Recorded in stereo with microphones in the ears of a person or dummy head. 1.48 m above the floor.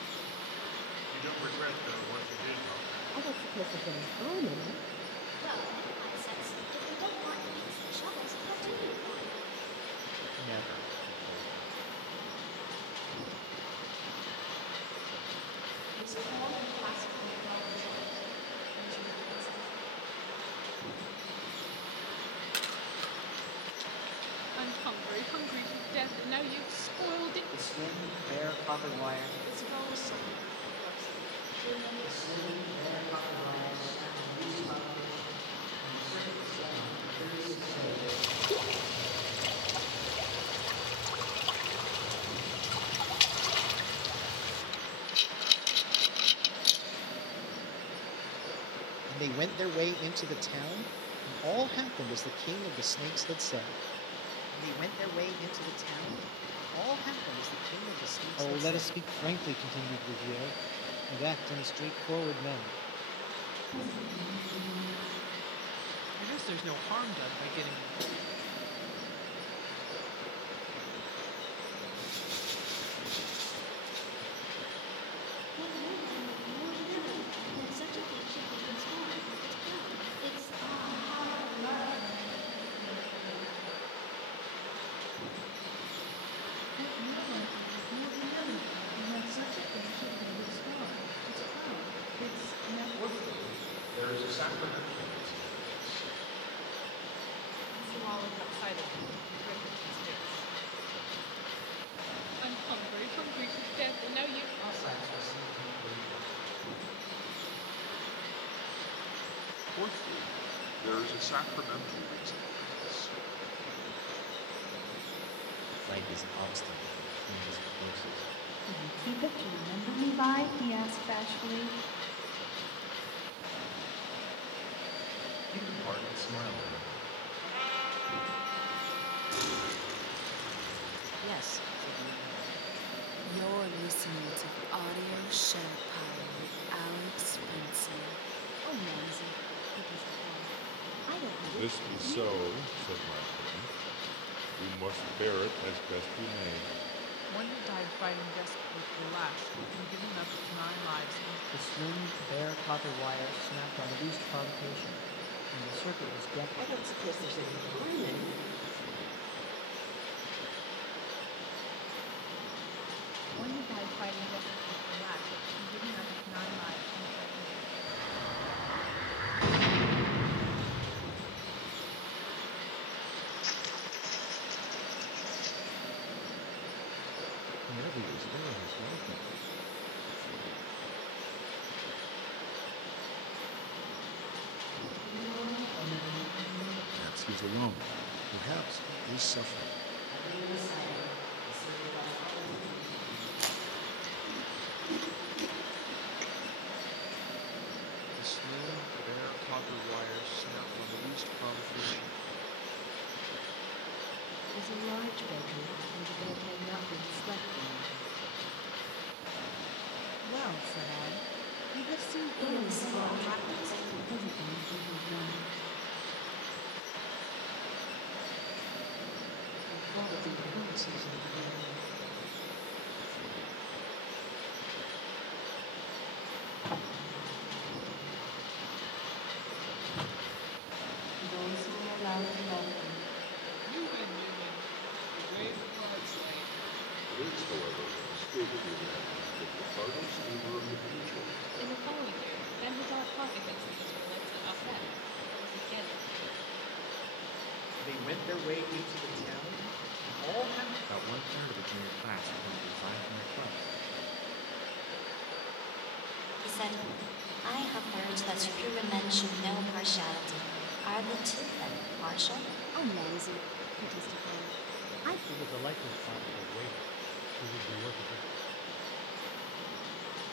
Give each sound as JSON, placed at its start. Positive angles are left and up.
{"t": 1.1, "sound": "a man speaking", "side_deg": -80, "distance_m": 3.0}
{"t": 3.1, "sound": "a woman speaking", "side_deg": -20, "distance_m": 0.6}
{"t": 5.4, "sound": "a woman speaking", "side_deg": -70, "distance_m": 5.0}
{"t": 10.4, "sound": "a man speaking", "side_deg": -65, "distance_m": 1.1}
{"t": 15.9, "sound": "a woman speaking", "side_deg": -85, "distance_m": 9.0}
{"t": 22.5, "sound": "chewing", "side_deg": -50, "distance_m": 2.0}
{"t": 24.6, "sound": "a woman speaking", "side_deg": -75, "distance_m": 0.6}
{"t": 27.5, "sound": "a man speaking", "side_deg": -15, "distance_m": 3.0}
{"t": 29.4, "sound": "a woman speaking", "side_deg": -40, "distance_m": 4.5}
{"t": 32.0, "sound": "a man speaking", "side_deg": -80, "distance_m": 6.0}
{"t": 38.1, "sound": "a bird", "side_deg": 25, "distance_m": 3.0}
{"t": 44.7, "sound": "breathing", "side_deg": 60, "distance_m": 1.6}
{"t": 49.1, "sound": "a man speaking", "side_deg": -20, "distance_m": 0.6}
{"t": 54.5, "sound": "a man speaking", "side_deg": 65, "distance_m": 1.0}
{"t": 58.4, "sound": "a man speaking", "side_deg": 15, "distance_m": 0.6}
{"t": 63.7, "sound": "a woman speaking", "side_deg": -25, "distance_m": 9.5}
{"t": 66.2, "sound": "a woman speaking", "side_deg": -55, "distance_m": 0.7}
{"t": 68.0, "sound": "a snare drum", "side_deg": -30, "distance_m": 5.5}
{"t": 72.0, "sound": "crumpling", "side_deg": -70, "distance_m": 6.0}
{"t": 75.6, "sound": "a woman speaking", "side_deg": -35, "distance_m": 5.5}
{"t": 80.6, "sound": "a woman speaking", "side_deg": -85, "distance_m": 7.5}
{"t": 86.8, "sound": "a woman speaking", "side_deg": -65, "distance_m": 3.0}
{"t": 93.0, "sound": "a man speaking", "side_deg": -30, "distance_m": 6.0}
{"t": 97.8, "sound": "a woman speaking", "side_deg": 10, "distance_m": 2.5}
{"t": 102.4, "sound": "a woman speaking", "side_deg": -40, "distance_m": 1.0}
{"t": 104.5, "sound": "a man speaking", "side_deg": -85, "distance_m": 5.5}
{"t": 109.8, "sound": "a man speaking", "side_deg": 70, "distance_m": 1.1}
{"t": 115.9, "sound": "a man speaking", "side_deg": -55, "distance_m": 2.0}
{"t": 118.7, "sound": "a woman speaking", "side_deg": 20, "distance_m": 1.6}
{"t": 125.5, "sound": "a man speaking", "side_deg": 10, "distance_m": 3.0}
{"t": 127.4, "sound": "a trumpet", "side_deg": -30, "distance_m": 2.5}
{"t": 129.3, "sound": "crumpling", "side_deg": -65, "distance_m": 4.0}
{"t": 131.2, "sound": "a man speaking", "side_deg": -70, "distance_m": 0.5}
{"t": 133.3, "sound": "a woman speaking", "side_deg": -65, "distance_m": 0.7}
{"t": 138.6, "sound": "a woman speaking", "side_deg": -35, "distance_m": 1.0}
{"t": 141.5, "sound": "a man speaking", "side_deg": -30, "distance_m": 1.0}
{"t": 147.3, "sound": "a woman speaking", "side_deg": 65, "distance_m": 0.6}
{"t": 151.5, "sound": "a man speaking", "side_deg": 25, "distance_m": 0.9}
{"t": 156.6, "sound": "a woman speaking", "side_deg": -45, "distance_m": 3.5}
{"t": 163.3, "sound": "a woman speaking", "side_deg": -10, "distance_m": 2.0}
{"t": 167.9, "sound": "an explosion", "side_deg": -65, "distance_m": 4.0}
{"t": 173.3, "sound": "scissors", "side_deg": 20, "distance_m": 1.3}
{"t": 177.7, "sound": "a man speaking", "side_deg": -65, "distance_m": 0.6}
{"t": 185.0, "sound": "a woman speaking", "side_deg": -25, "distance_m": 8.5}
{"t": 186.9, "sound": "a man speaking", "side_deg": -70, "distance_m": 0.7}
{"t": 190.1, "sound": "a woman speaking", "side_deg": -70, "distance_m": 6.0}
{"t": 193.4, "sound": "chewing", "side_deg": -65, "distance_m": 2.5}
{"t": 198.2, "sound": "a man speaking", "side_deg": -60, "distance_m": 0.6}
{"t": 201.7, "sound": "a gasp", "side_deg": -60, "distance_m": 0.5}
{"t": 204.5, "sound": "a woman speaking", "side_deg": 0, "distance_m": 3.0}
{"t": 210.2, "sound": "a woman speaking", "side_deg": 55, "distance_m": 0.7}
{"t": 212.4, "sound": "a woman speaking", "side_deg": -45, "distance_m": 6.0}
{"t": 214.1, "sound": "a woman speaking", "side_deg": 25, "distance_m": 1.6}
{"t": 219.7, "sound": "a woman speaking", "side_deg": -60, "distance_m": 4.0}
{"t": 226.6, "sound": "a sliding door", "side_deg": -5, "distance_m": 1.1}
{"t": 231.2, "sound": "a woman speaking", "side_deg": 10, "distance_m": 3.0}
{"t": 233.7, "sound": "a woman speaking", "side_deg": -60, "distance_m": 1.9}
{"t": 237.1, "sound": "a man speaking", "side_deg": -10, "distance_m": 3.5}
{"t": 241.6, "sound": "a woman speaking", "side_deg": -35, "distance_m": 2.5}
{"t": 247.8, "sound": "a man speaking", "side_deg": 10, "distance_m": 2.5}
{"t": 250.9, "sound": "a man speaking", "side_deg": -45, "distance_m": 1.1}
{"t": 256.4, "sound": "a woman speaking", "side_deg": 0, "distance_m": 4.5}
{"t": 262.7, "sound": "a woman speaking", "side_deg": -50, "distance_m": 0.6}
{"t": 265.3, "sound": "a man speaking", "side_deg": 15, "distance_m": 0.6}